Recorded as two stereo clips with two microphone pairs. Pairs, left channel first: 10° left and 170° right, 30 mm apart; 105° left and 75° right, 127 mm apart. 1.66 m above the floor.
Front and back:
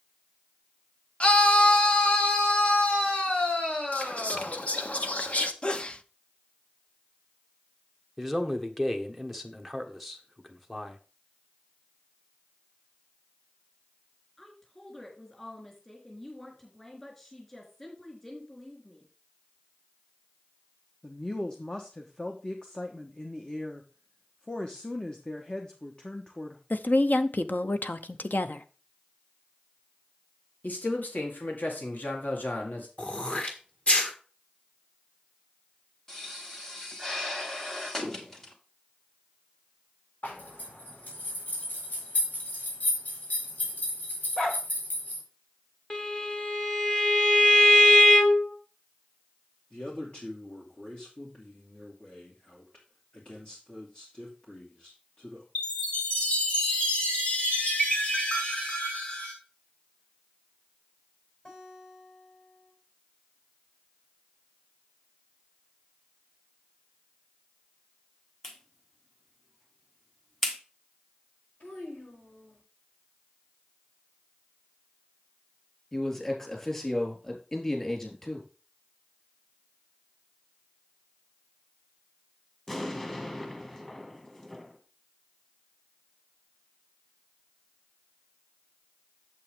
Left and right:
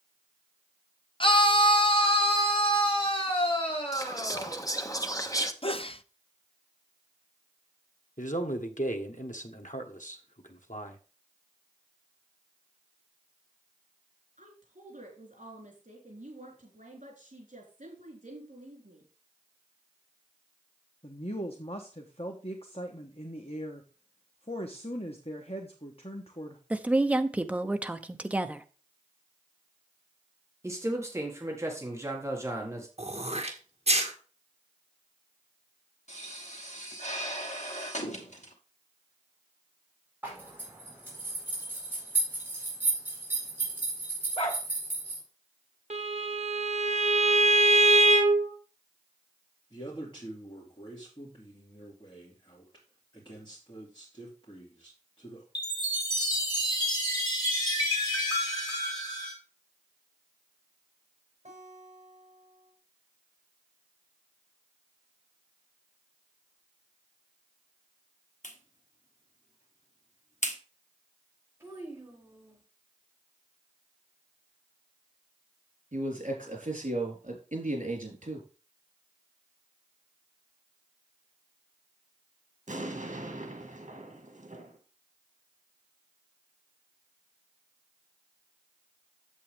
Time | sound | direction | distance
1.2 | a scream | 60° left | 0.9 m
3.9 | whispering | 45° left | 1.3 m
5.6 | a sneeze | 65° left | 0.6 m
8.2 | a man speaking | 100° left | 1.4 m
14.4 | a woman speaking | 65° right | 3.5 m
21.0 | a woman speaking | 75° left | 1.1 m
26.7 | a woman speaking | 5° left | 0.8 m
30.6 | a man speaking | 5° right | 2.0 m
33.0 | throat clearing | 40° right | 1.7 m
36.1 | a pop | 85° left | 2.5 m
40.2 | a zipper | straight ahead | 4.5 m
44.4 | a dog barking | 75° left | 2.5 m
45.9 | a violin | 55° right | 1.3 m
49.7 | a man speaking | 60° left | 2.5 m
55.5 | a chime | 50° left | 3 m
61.5 | a guitar | 50° right | 5.5 m
68.4 | a clap | 90° left | 1.5 m
71.6 | a child speaking | straight ahead | 6 m
75.9 | a man speaking | 65° right | 4 m
82.7 | an explosion | 65° right | 1.9 m